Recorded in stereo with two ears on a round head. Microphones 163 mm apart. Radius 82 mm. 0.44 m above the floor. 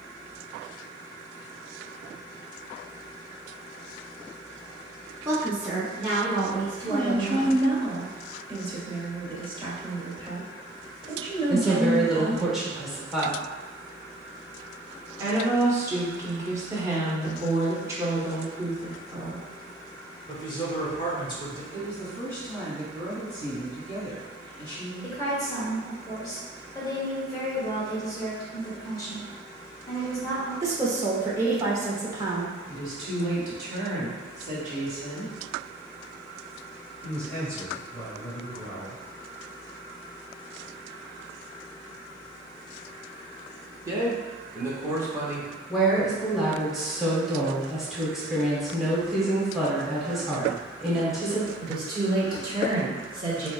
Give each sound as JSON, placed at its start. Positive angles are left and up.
{"t": 5.2, "sound": "a woman speaking", "side_deg": -20, "distance_m": 0.8}
{"t": 6.9, "sound": "a woman speaking", "side_deg": -30, "distance_m": 1.6}
{"t": 11.5, "sound": "a woman speaking", "side_deg": 0, "distance_m": 1.0}
{"t": 15.2, "sound": "a woman speaking", "side_deg": -15, "distance_m": 1.0}
{"t": 20.3, "sound": "a man speaking", "side_deg": 25, "distance_m": 1.2}
{"t": 21.7, "sound": "a woman speaking", "side_deg": 10, "distance_m": 1.8}
{"t": 25.0, "sound": "a woman speaking", "side_deg": 20, "distance_m": 1.7}
{"t": 30.6, "sound": "a woman speaking", "side_deg": -15, "distance_m": 0.9}
{"t": 32.7, "sound": "a woman speaking", "side_deg": -45, "distance_m": 1.8}
{"t": 37.0, "sound": "a man speaking", "side_deg": 5, "distance_m": 1.8}
{"t": 43.9, "sound": "a man speaking", "side_deg": -15, "distance_m": 0.9}
{"t": 45.7, "sound": "a woman speaking", "side_deg": 0, "distance_m": 1.3}
{"t": 51.6, "sound": "a woman speaking", "side_deg": -30, "distance_m": 1.6}